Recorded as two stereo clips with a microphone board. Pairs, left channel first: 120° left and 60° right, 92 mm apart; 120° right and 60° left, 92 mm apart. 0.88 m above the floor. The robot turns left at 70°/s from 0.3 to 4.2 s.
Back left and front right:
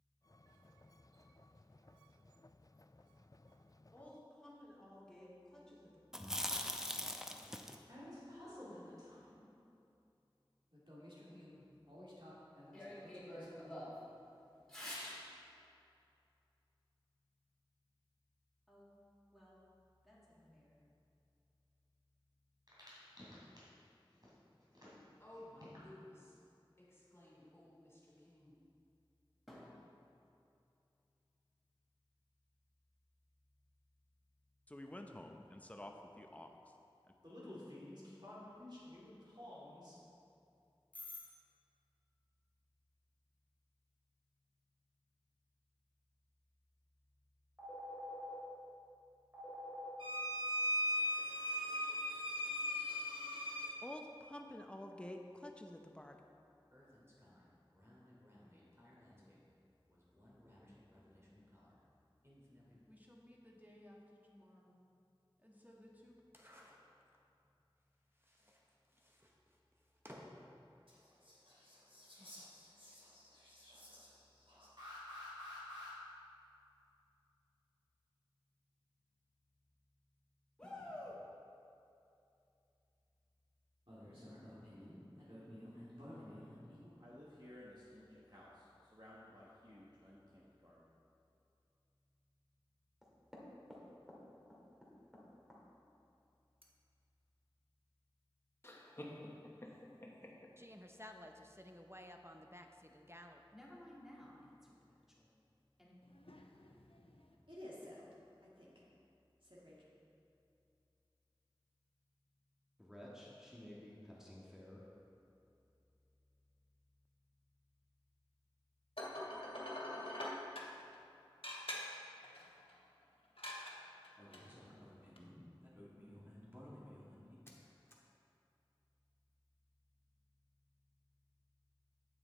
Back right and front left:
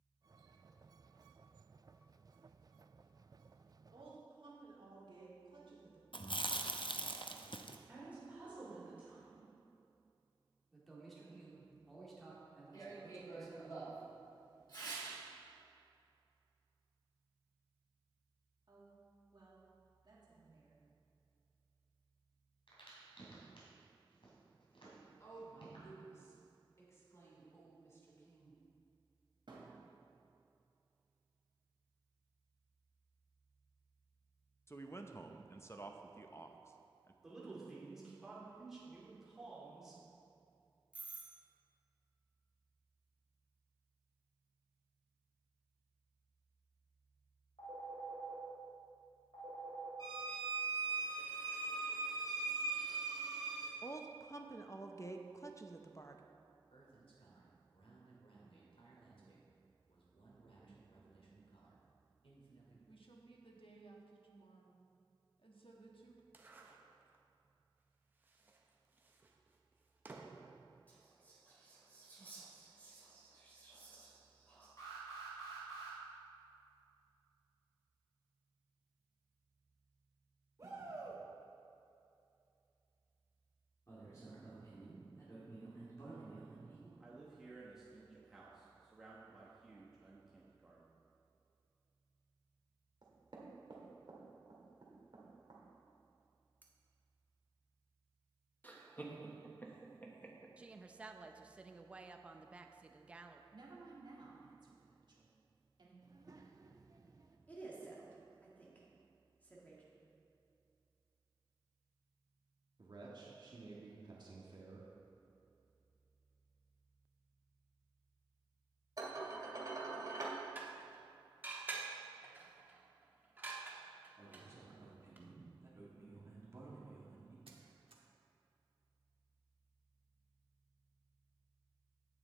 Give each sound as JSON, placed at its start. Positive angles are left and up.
{"t": 3.9, "sound": "a woman speaking", "azimuth_deg": 55, "distance_m": 2.0}
{"t": 6.1, "sound": "chewing", "azimuth_deg": -145, "distance_m": 0.5}
{"t": 7.9, "sound": "a woman speaking", "azimuth_deg": -15, "distance_m": 3.5}
{"t": 10.7, "sound": "a man speaking", "azimuth_deg": -30, "distance_m": 2.5}
{"t": 12.7, "sound": "tearing paper", "azimuth_deg": -155, "distance_m": 3.0}
{"t": 18.7, "sound": "a woman speaking", "azimuth_deg": 30, "distance_m": 2.0}
{"t": 22.7, "sound": "a crack", "azimuth_deg": -100, "distance_m": 2.5}
{"t": 25.2, "sound": "a woman speaking", "azimuth_deg": 180, "distance_m": 2.5}
{"t": 29.5, "sound": "a thud", "azimuth_deg": 30, "distance_m": 2.5}
{"t": 34.7, "sound": "a man speaking", "azimuth_deg": -170, "distance_m": 0.6}
{"t": 37.2, "sound": "a man speaking", "azimuth_deg": -25, "distance_m": 2.5}
{"t": 40.9, "sound": "a doorbell", "azimuth_deg": 100, "distance_m": 0.9}
{"t": 47.6, "sound": "a phone ringing", "azimuth_deg": -120, "distance_m": 3.0}
{"t": 50.0, "sound": "a violin", "azimuth_deg": -75, "distance_m": 2.0}
{"t": 53.8, "sound": "a woman speaking", "azimuth_deg": -165, "distance_m": 0.6}
{"t": 56.7, "sound": "a man speaking", "azimuth_deg": -120, "distance_m": 2.5}
{"t": 62.9, "sound": "a woman speaking", "azimuth_deg": -130, "distance_m": 1.2}
{"t": 66.3, "sound": "a zipper", "azimuth_deg": 0, "distance_m": 0.9}
{"t": 70.9, "sound": "whispering", "azimuth_deg": -45, "distance_m": 3.5}
{"t": 74.8, "sound": "an alarm", "azimuth_deg": -80, "distance_m": 3.0}
{"t": 80.6, "sound": "a shout", "azimuth_deg": 50, "distance_m": 1.1}
{"t": 83.9, "sound": "a man speaking", "azimuth_deg": -65, "distance_m": 2.5}
{"t": 87.0, "sound": "a man speaking", "azimuth_deg": -25, "distance_m": 1.0}
{"t": 93.0, "sound": "knocking", "azimuth_deg": 25, "distance_m": 1.8}
{"t": 96.6, "sound": "cutlery clinking", "azimuth_deg": -50, "distance_m": 0.8}
{"t": 98.6, "sound": "laughter", "azimuth_deg": 175, "distance_m": 1.2}
{"t": 100.6, "sound": "a woman speaking", "azimuth_deg": -10, "distance_m": 0.5}
{"t": 103.5, "sound": "a woman speaking", "azimuth_deg": 25, "distance_m": 1.6}
{"t": 106.0, "sound": "a child speaking", "azimuth_deg": 110, "distance_m": 0.9}
{"t": 107.5, "sound": "a woman speaking", "azimuth_deg": -50, "distance_m": 2.0}
{"t": 112.8, "sound": "a man speaking", "azimuth_deg": 25, "distance_m": 1.3}
{"t": 119.0, "sound": "dishes clattering", "azimuth_deg": 105, "distance_m": 1.8}
{"t": 120.5, "sound": "dishes clattering", "azimuth_deg": 130, "distance_m": 1.0}
{"t": 124.2, "sound": "a man speaking", "azimuth_deg": 5, "distance_m": 2.5}
{"t": 127.5, "sound": "a squeak", "azimuth_deg": 55, "distance_m": 1.0}